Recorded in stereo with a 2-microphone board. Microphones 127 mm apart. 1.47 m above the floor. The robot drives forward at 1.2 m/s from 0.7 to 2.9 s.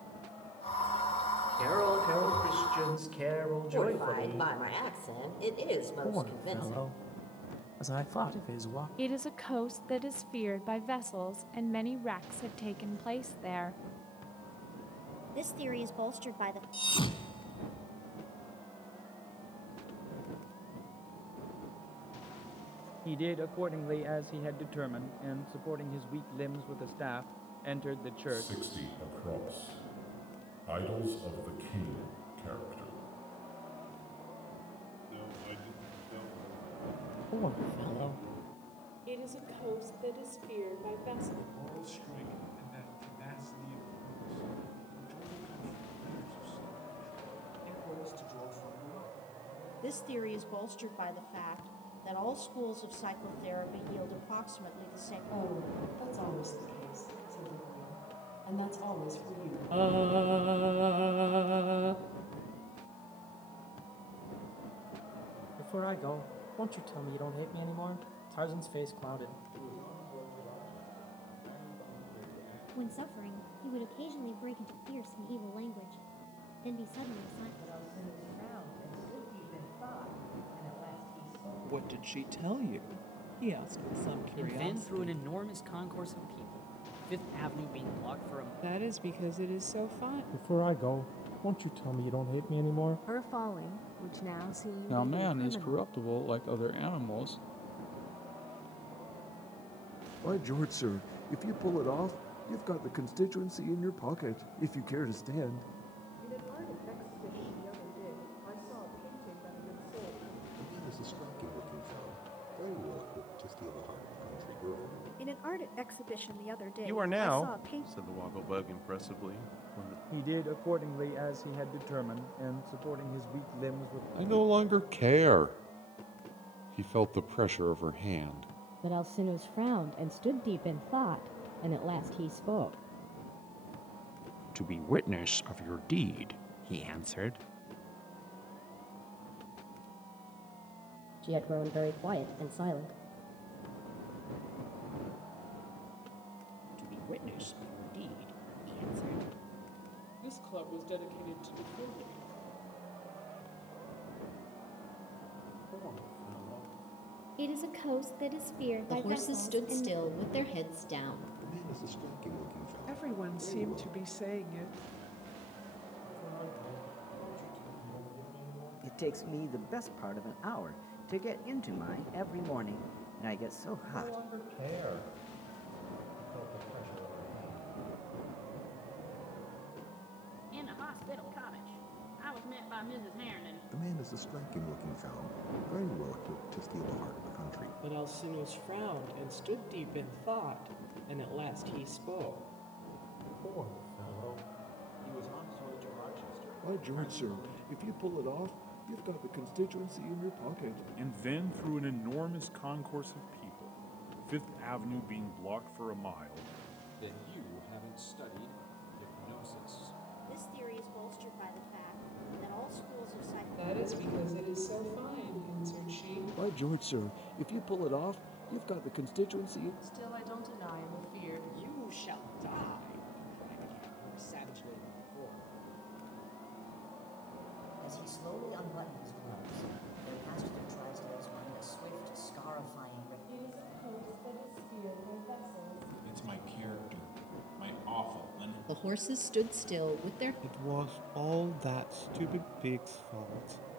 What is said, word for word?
Carol, carol, Christians, carol joyfully. Fortified by my accent, it is most Poor convincing. Fellow. As I thought of his walk. It is a coast that is feared by vessels, and many wrecks have taken place there. This theory is bolstered by the... He did accordingly as he had determined, and supporting his weak limbs with a staff, entered the church. Sixty across. Idols of the King character. No, I didn't know. Poor fellow. It is a coast that is feared by vessels. Moral strength and that tenacity of purpose. Influence to draw from below. This theory is bolstered by the fact that all schools of psychotherapy yield approximately the same. Oh, that's always the case, said the Queen. And that's always for you. Uh... Before I go, won't you tell me you don't hate me anymore? Tarzan's face clouded. When suffering, he would occasionally break into fierce and evil language, then be suddenly silent. What did she tell you? He asked with some curiosity. And then through an enormous concourse of people, Fifth Avenue being blocked for a moment. That is because it is so fun. Before I go, won't you tell me you don't hate me anymore? Her falling, which now seems... Now man is corruptible like other animals. By George, sir, if you pull it off, you've got the constituency in your pocket, if you care to stand. In an art exhibition the other day, I saw a painting that had been sold. He was a striking-looking fellow, very well equipped to steal the heart of a country girl. In an art exhibition the other day, you are now, I saw a painting, said the Wogglebug impressively. He did accordingly as he had determined, and supporting his weak limbs with... I no longer care. He felt the pressure of her hand. But Alcinous frowned and stood deep in thought, and at last he spoke. To be witness of your deed, he answered. She had grown very quiet and silent. To be witness of your deed, he answered. This club was dedicated to defending. It is a coast that is feared by vessels. The horses stood still with their heads down. The man is a striking-looking fellow. Everyone seemed to be saying it. It takes me the best part of an hour to get into mine every morning, and I get so hot. I no longer care. In the hospital cottage, I was met by Missus Harriman. The man is a striking-looking fellow, very well equipped to steal the heart of the country. But Alcinous frowned and stood deep in thought, and at last he spoke. Poor fellow. He was on his way to Rochester. By George, sir, if you pull it off, you've got the constituency in your pocket. And then through an enormous concourse of people, Fifth Avenue being blocked for a mile. Then you haven't studied hypnosis. This theory is bolstered by the fact that all schools of psychology... That is because it is so fine, answered she. By George, sir, if you pull it off, you've got the constituency... Still, I don't deny I'm afeard. You shall die, cried again, more savagely than before. As he slowly unbuttoned his gloves, there passed through Trysdale's mind a swift, scarifying... It is a coast that is feared by vessels. It's my character. My awful and... The horses stood still with their... It was all that stupid pig's fault.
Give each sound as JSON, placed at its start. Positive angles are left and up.
{"t": 1.6, "sound": "a man speaking", "side_deg": -5, "distance_m": 6.0}
{"t": 3.7, "sound": "a woman speaking", "side_deg": 50, "distance_m": 5.5}
{"t": 6.0, "sound": "a woman speaking", "side_deg": 25, "distance_m": 1.7}
{"t": 9.0, "sound": "a woman speaking", "side_deg": 5, "distance_m": 0.9}
{"t": 15.3, "sound": "a woman speaking", "side_deg": -70, "distance_m": 1.1}
{"t": 16.7, "sound": "a thud", "side_deg": 40, "distance_m": 1.9}
{"t": 23.1, "sound": "a man speaking", "side_deg": -10, "distance_m": 0.6}
{"t": 28.3, "sound": "a man speaking", "side_deg": -15, "distance_m": 9.0}
{"t": 35.1, "sound": "a man speaking", "side_deg": -60, "distance_m": 5.0}
{"t": 37.3, "sound": "a woman speaking", "side_deg": 75, "distance_m": 1.1}
{"t": 39.1, "sound": "a woman speaking", "side_deg": -65, "distance_m": 5.5}
{"t": 41.5, "sound": "a man speaking", "side_deg": 0, "distance_m": 9.5}
{"t": 47.6, "sound": "a man speaking", "side_deg": 50, "distance_m": 9.0}
{"t": 49.8, "sound": "a woman speaking", "side_deg": 70, "distance_m": 2.5}
{"t": 55.3, "sound": "a woman speaking", "side_deg": 55, "distance_m": 8.0}
{"t": 59.7, "sound": "singing", "side_deg": -80, "distance_m": 2.0}
{"t": 65.6, "sound": "a man speaking", "side_deg": 35, "distance_m": 2.0}
{"t": 69.5, "sound": "a man speaking", "side_deg": 50, "distance_m": 6.5}
{"t": 72.8, "sound": "a woman speaking", "side_deg": 55, "distance_m": 1.3}
{"t": 77.6, "sound": "a woman speaking", "side_deg": 5, "distance_m": 7.0}
{"t": 81.6, "sound": "a woman speaking", "side_deg": -85, "distance_m": 1.9}
{"t": 84.4, "sound": "a man speaking", "side_deg": 5, "distance_m": 1.6}
{"t": 88.6, "sound": "a woman speaking", "side_deg": -70, "distance_m": 0.9}
{"t": 90.3, "sound": "a man speaking", "side_deg": 40, "distance_m": 0.7}
{"t": 93.1, "sound": "a woman speaking", "side_deg": 25, "distance_m": 0.9}
{"t": 94.9, "sound": "a man speaking", "side_deg": 50, "distance_m": 0.6}
{"t": 100.2, "sound": "a man speaking", "side_deg": 25, "distance_m": 1.0}
{"t": 106.2, "sound": "a woman speaking", "side_deg": 15, "distance_m": 5.5}
{"t": 110.6, "sound": "a man speaking", "side_deg": -40, "distance_m": 5.0}
{"t": 115.2, "sound": "a woman speaking", "side_deg": 10, "distance_m": 1.0}
{"t": 116.8, "sound": "a man speaking", "side_deg": -5, "distance_m": 1.0}
{"t": 120.1, "sound": "a man speaking", "side_deg": -25, "distance_m": 0.7}
{"t": 124.2, "sound": "a man speaking", "side_deg": -60, "distance_m": 0.7}
{"t": 128.8, "sound": "a woman speaking", "side_deg": -55, "distance_m": 0.5}
{"t": 134.6, "sound": "a woman speaking", "side_deg": 10, "distance_m": 0.5}
{"t": 141.2, "sound": "a woman speaking", "side_deg": -35, "distance_m": 1.3}
{"t": 146.8, "sound": "a woman speaking", "side_deg": -75, "distance_m": 2.5}
{"t": 150.2, "sound": "a woman speaking", "side_deg": 60, "distance_m": 4.0}
{"t": 155.7, "sound": "a woman speaking", "side_deg": 20, "distance_m": 4.0}
{"t": 157.4, "sound": "a woman speaking", "side_deg": -90, "distance_m": 2.5}
{"t": 158.9, "sound": "a woman speaking", "side_deg": 60, "distance_m": 2.5}
{"t": 161.4, "sound": "a man speaking", "side_deg": 85, "distance_m": 3.5}
{"t": 162.9, "sound": "a woman speaking", "side_deg": 5, "distance_m": 2.0}
{"t": 166.0, "sound": "a man speaking", "side_deg": 45, "distance_m": 8.0}
{"t": 168.8, "sound": "a man speaking", "side_deg": 20, "distance_m": 1.6}
{"t": 173.8, "sound": "a man speaking", "side_deg": -45, "distance_m": 6.0}
{"t": 180.5, "sound": "a woman speaking", "side_deg": -10, "distance_m": 3.0}
{"t": 183.7, "sound": "a man speaking", "side_deg": 25, "distance_m": 1.3}
{"t": 187.8, "sound": "a woman speaking", "side_deg": -55, "distance_m": 4.0}
{"t": 193.4, "sound": "a woman speaking", "side_deg": 30, "distance_m": 4.5}
{"t": 195.1, "sound": "a man speaking", "side_deg": 50, "distance_m": 9.0}
{"t": 196.6, "sound": "a man speaking", "side_deg": -80, "distance_m": 1.7}
{"t": 201.0, "sound": "a man speaking", "side_deg": -15, "distance_m": 1.4}
{"t": 207.0, "sound": "a man speaking", "side_deg": 45, "distance_m": 4.5}
{"t": 210.3, "sound": "a woman speaking", "side_deg": 85, "distance_m": 4.0}
{"t": 213.6, "sound": "a woman speaking", "side_deg": -50, "distance_m": 9.5}
{"t": 216.4, "sound": "a man speaking", "side_deg": 50, "distance_m": 0.6}
{"t": 219.8, "sound": "a woman speaking", "side_deg": 35, "distance_m": 8.5}
{"t": 221.5, "sound": "a man speaking", "side_deg": 85, "distance_m": 3.5}
{"t": 227.8, "sound": "a man speaking", "side_deg": 30, "distance_m": 6.5}
{"t": 233.3, "sound": "a woman speaking", "side_deg": -45, "distance_m": 7.5}
{"t": 236.1, "sound": "a man speaking", "side_deg": -40, "distance_m": 8.5}
{"t": 238.7, "sound": "a woman speaking", "side_deg": -85, "distance_m": 2.0}
{"t": 240.4, "sound": "a man speaking", "side_deg": -60, "distance_m": 0.6}